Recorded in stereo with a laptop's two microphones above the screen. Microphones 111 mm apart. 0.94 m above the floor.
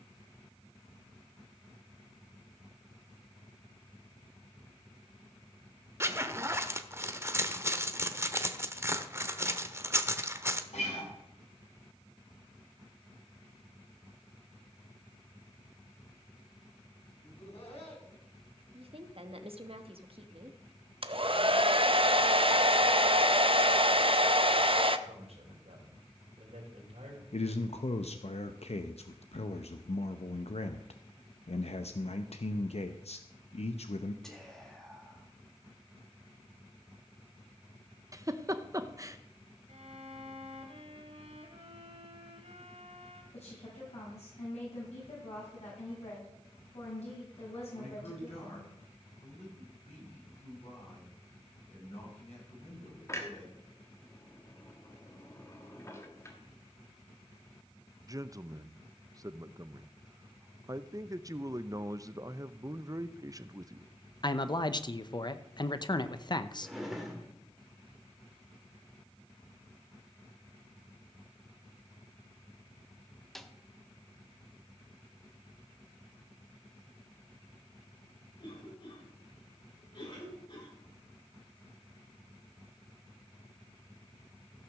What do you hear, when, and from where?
6.0 s a zipper: 25° right (ahead or behind), 1.0 m
10.7 s a guitar: 80° left, 6.5 m
17.2 s laughter: 60° left (ahead or behind), 6.5 m
18.7 s a woman speaking: 55° right (ahead or behind), 1.0 m
21.0 s a hair dryer: 55° right (ahead or behind), 0.6 m
25.1 s a man speaking: 65° right (ahead or behind), 3.5 m
27.3 s a man speaking: 65° left (ahead or behind), 0.7 m
34.2 s whispering: 5° left (ahead or behind), 2.0 m
38.1 s a giggle: 30° right (ahead or behind), 0.6 m
39.7 s a violin: 65° right (ahead or behind), 1.7 m
43.3 s a woman speaking: 70° left (ahead or behind), 6 m
47.7 s a man speaking: 75° left (ahead or behind), 7.5 m
53.1 s a clunk: 25° left (ahead or behind), 1.4 m
58.1 s a man speaking: 30° right (ahead or behind), 0.6 m
64.2 s a man speaking: 40° left (ahead or behind), 0.6 m
66.6 s a drawer: 5° right (ahead or behind), 1.4 m
73.3 s a snare drum: 5° left (ahead or behind), 0.9 m
78.4 s a cough: 45° left (ahead or behind), 6.5 m